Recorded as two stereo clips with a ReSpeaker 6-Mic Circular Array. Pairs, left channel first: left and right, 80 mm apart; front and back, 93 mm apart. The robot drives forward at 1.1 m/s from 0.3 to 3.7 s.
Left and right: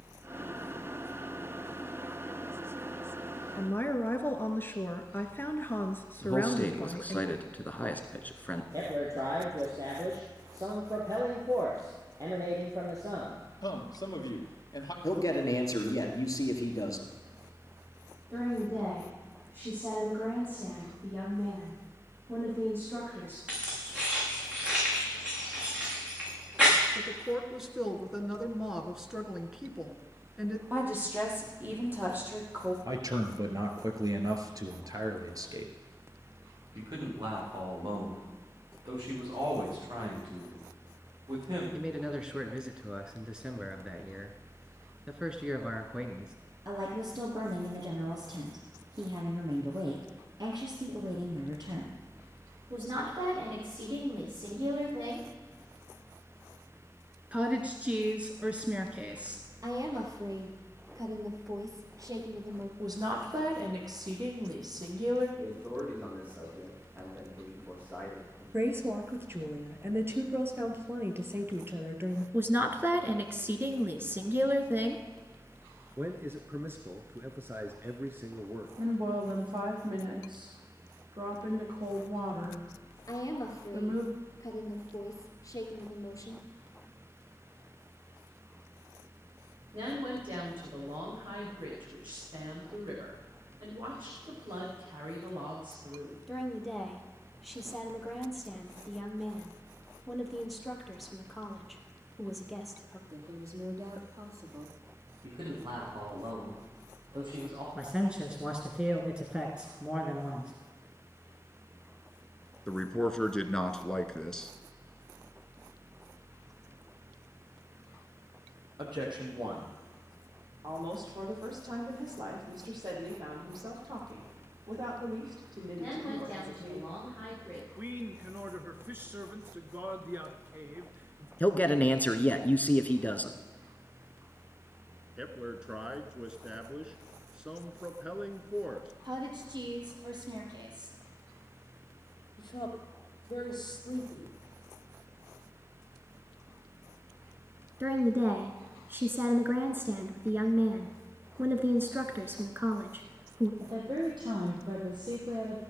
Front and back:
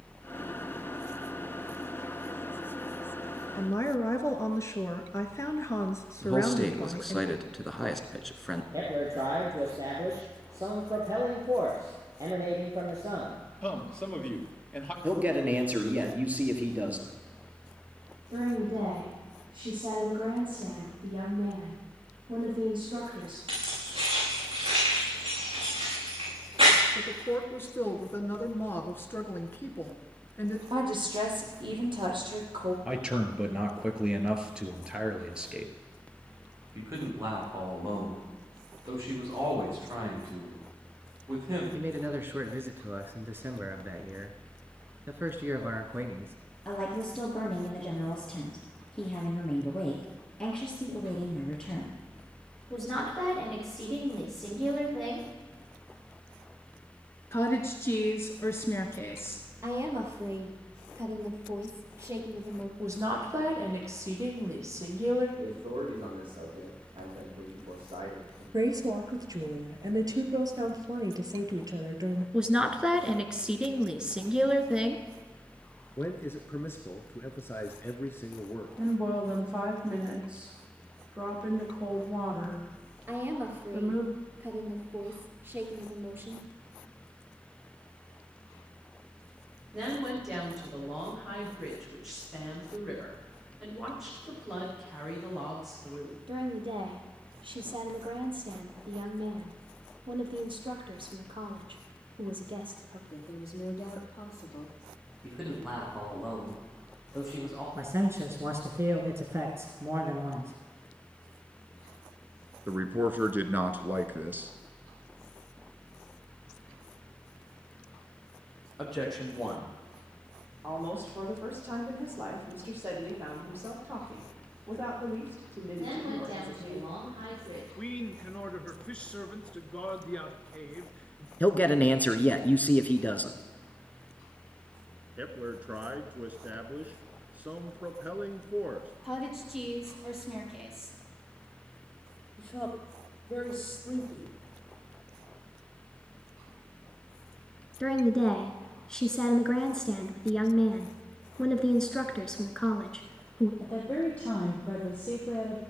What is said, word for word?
On my arrival on the shore, I found Hans surrounded by... The whole state was excited to the highest pitch of frenzy. Hitler tried to establish some propelling force emanating from the sun. Come, some of you. And he'll get an answer yet. You see if he doesn't. During the day, she sat in the grandstand with a young man, one of the instructors. But the court was filled with another mob of struggling people, and it... My distress even touched her cold... I turned, but not quickly enough to entirely escape. You couldn't laugh all alone, though she was always trying to. With him... He made another short visit to us in December of that year, the first year of our acquaintance. A light was still burning in the general's tent, he having remained awake, anxiously awaiting her return. Was not that an exceedingly singular thing? Cottage cheese or smearcase? I am afraid, cutting the voice, shaking of the mouth. Was not that an exceedingly singular? The authorities on this subject have been foresighted. Grace walked with Julia, and the two girls found plenty to say to each other during... Was not that an exceedingly singular thing? When is it permissible to emphasize every single word? And boil them five minutes. Drop into cold water. I am afraid. Remove. Cutting the voice, shaking of emotion. Then went down to the long high bridge which spanned the river, and watched the flood carry the logs through. During the day, she sat in the grandstand with a young man, one of the instructors from the college, who was a guest of the there was no doubt possible. You couldn't laugh all alone, though she was all... Licentious was to feel its effects more than once. The reporter did not like this. Objection one. Almost for the first time in his life, Mister Sedley found himself talking, without the least timidity. Then went down to a long high bridge. The Queen can order her fish servants to guard the outer cave. He'll get an answer yet. You see if he doesn't. Hitler tried to establish some propelling force. Cottage cheese or smearcase? He felt very sleepy. During the day, she sat in the grandstand with a young man, one of the instructors from the college, who... At that very time, by the sacred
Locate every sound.
3.5 s a woman speaking: 35° left, 1.7 m; by 7.2 s 40° left, 1.6 m
6.2 s a man speaking: 85° left, 1.4 m
8.7 s a man speaking: 130° right, 2.5 m
13.6 s a man speaking: 75° left, 2.5 m
15.0 s a man speaking: 110° left, 2.5 m
18.3 s a woman speaking: 150° right, 6.5 m
23.5 s keys jangling: 165° right, 8 m
26.9 s a woman speaking: 15° right, 1.7 m
30.7 s a woman speaking: 155° right, 4.5 m
32.9 s a man speaking: 100° right, 2 m
36.8 s a man speaking: 125° right, 8.5 m
41.7 s a man speaking: 155° right, 1.2 m
46.6 s a woman speaking: 80° right, 3 m
52.7 s a woman speaking: 95° right, 8.5 m
57.3 s a woman speaking: 30° right, 1.4 m
59.6 s a woman speaking: 125° right, 3 m
62.8 s a woman speaking: 125° right, 4 m
65.4 s a man speaking: 160° right, 8 m
68.5 s a woman speaking: 145° right, 2.5 m
72.3 s a woman speaking: 110° right, 1.5 m
76.0 s a man speaking: 50° right, 1.3 m
78.8 s a woman speaking: 100° right, 5 m
83.1 s a woman speaking: 120° left, 2.5 m
89.7 s a woman speaking: 95° right, 8.5 m
96.3 s a woman speaking: straight behind, 2.5 m
103.1 s a woman speaking: 50° right, 3 m
105.2 s a man speaking: 95° right, 6 m
107.8 s a man speaking: 155° right, 1.7 m
112.7 s a man speaking: 160° left, 1.2 m
118.8 s a man speaking: 90° right, 4.5 m
120.6 s a woman speaking: 115° right, 5 m
125.8 s a woman speaking: 155° right, 8 m
127.8 s a man speaking: 65° right, 1.1 m
131.4 s a man speaking: 50° left, 1.1 m
135.2 s a man speaking: 145° right, 1.1 m
139.0 s a woman speaking: 95° right, 4 m
142.4 s a woman speaking: 70° left, 3 m
147.8 s a woman speaking: 75° right, 1.1 m
153.6 s a woman speaking: 75° right, 3.5 m